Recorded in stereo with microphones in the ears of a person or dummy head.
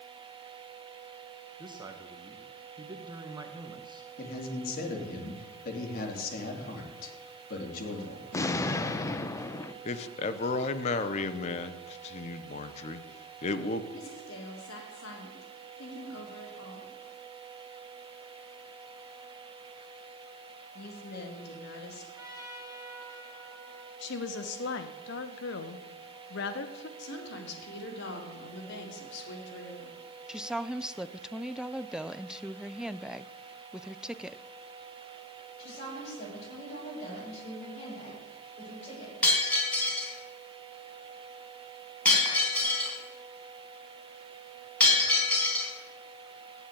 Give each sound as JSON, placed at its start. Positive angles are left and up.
{"t": 1.6, "sound": "a man speaking", "side_deg": -25, "distance_m": 1.6}
{"t": 4.2, "sound": "a man speaking", "side_deg": 65, "distance_m": 3.5}
{"t": 8.3, "sound": "an explosion", "side_deg": 15, "distance_m": 0.7}
{"t": 9.8, "sound": "a man speaking", "side_deg": 45, "distance_m": 1.2}
{"t": 13.9, "sound": "a woman speaking", "side_deg": 90, "distance_m": 4.5}
{"t": 20.8, "sound": "a woman speaking", "side_deg": 50, "distance_m": 2.5}
{"t": 22.2, "sound": "a trumpet", "side_deg": -20, "distance_m": 2.5}
{"t": 24.0, "sound": "a woman speaking", "side_deg": 60, "distance_m": 1.3}
{"t": 27.0, "sound": "a woman speaking", "side_deg": 75, "distance_m": 3.5}
{"t": 30.3, "sound": "a woman speaking", "side_deg": 5, "distance_m": 0.5}
{"t": 35.6, "sound": "a woman speaking", "side_deg": 45, "distance_m": 9.5}
{"t": 39.2, "sound": "breaking glass", "side_deg": 20, "distance_m": 4.5}